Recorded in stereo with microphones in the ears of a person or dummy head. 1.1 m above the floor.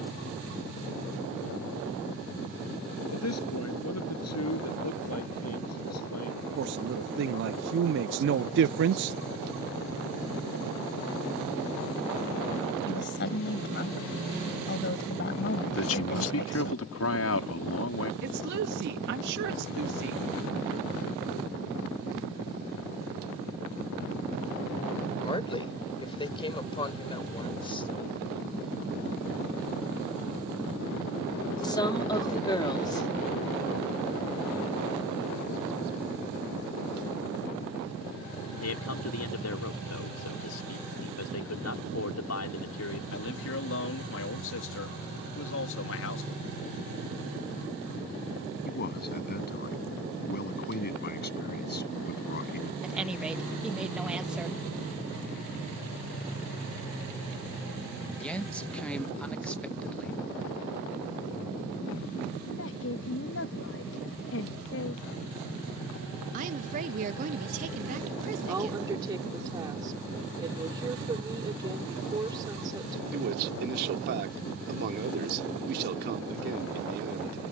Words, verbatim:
At this point, one of the two that looked like James exclaimed, "Of course, a little thing like you makes no difference." He was suddenly drunk, although at that moment... That she must be careful to cry out a long way. "It's Lucy! I'm sure it's Lucy!" Hardly, if they came upon him at once. Some of the girls. They have come to the end of their rope, though, so to speak, because they could not afford to buy the material. I live here alone with my old sister, who is also my household. He was, at that time, well acquainted by experience with rocking. At any rate, he made no answer. The answer came unexpectedly. That gave him enough right. I am afraid we are going to be taken back to prison again. I'll undertake the task, and will hear from me again before sunset. To which initial fact, among others, we shall come again in the end.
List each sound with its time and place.
3.1 s a man speaking: 80° left; by 6.4 s 85° left
6.6 s a man speaking: 55° right (ahead or behind)
12.8 s a woman speaking: 60° left (ahead or behind)
15.7 s a man speaking: 70° left (ahead or behind)
18.2 s a woman speaking: 60° right (ahead or behind)
25.2 s a woman speaking: 25° left (ahead or behind)
31.6 s a woman speaking: 20° left (ahead or behind)
38.6 s a man speaking: 85° left
43.1 s a man speaking: 70° left (ahead or behind)
48.6 s a man speaking: 50° left (ahead or behind)
52.8 s a woman speaking: 5° right (ahead or behind)
58.2 s a man speaking: 5° left (ahead or behind)
62.5 s a woman speaking: 65° left (ahead or behind)
66.3 s a woman speaking: 40° right (ahead or behind)
68.5 s a woman speaking: 25° right (ahead or behind)
73.1 s a man speaking: 55° right (ahead or behind)